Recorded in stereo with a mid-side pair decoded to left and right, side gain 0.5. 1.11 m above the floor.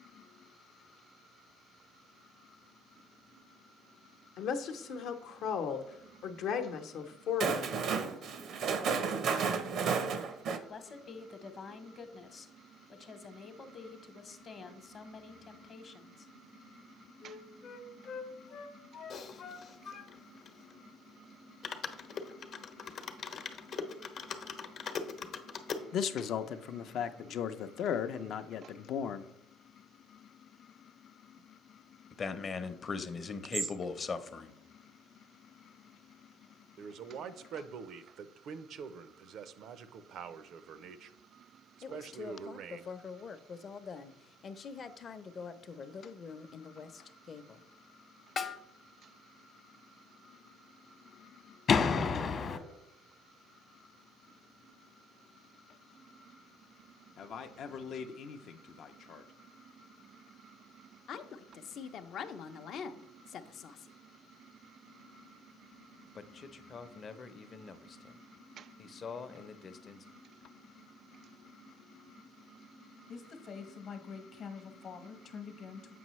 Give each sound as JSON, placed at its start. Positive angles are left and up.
{"t": 4.4, "sound": "a woman speaking", "azimuth_deg": 70, "distance_m": 0.8}
{"t": 7.4, "sound": "a rattle", "azimuth_deg": -65, "distance_m": 0.7}
{"t": 10.7, "sound": "a woman speaking", "azimuth_deg": 45, "distance_m": 1.0}
{"t": 17.2, "sound": "a flute", "azimuth_deg": 65, "distance_m": 1.0}
{"t": 19.1, "sound": "typing on a keyboard", "azimuth_deg": 55, "distance_m": 0.8}
{"t": 25.9, "sound": "a man speaking", "azimuth_deg": 60, "distance_m": 0.5}
{"t": 32.1, "sound": "a man speaking", "azimuth_deg": 35, "distance_m": 0.7}
{"t": 33.5, "sound": "a bird", "azimuth_deg": -40, "distance_m": 0.5}
{"t": 36.8, "sound": "a man speaking", "azimuth_deg": -65, "distance_m": 0.6}
{"t": 41.8, "sound": "a woman speaking", "azimuth_deg": 40, "distance_m": 0.7}
{"t": 48.4, "sound": "a snare drum", "azimuth_deg": 45, "distance_m": 0.8}
{"t": 51.7, "sound": "a door slam", "azimuth_deg": 50, "distance_m": 1.1}
{"t": 57.2, "sound": "a man speaking", "azimuth_deg": 60, "distance_m": 0.5}
{"t": 61.1, "sound": "a woman speaking", "azimuth_deg": 60, "distance_m": 0.6}
{"t": 66.2, "sound": "a man speaking", "azimuth_deg": 40, "distance_m": 0.7}
{"t": 73.1, "sound": "a woman speaking", "azimuth_deg": 55, "distance_m": 1.1}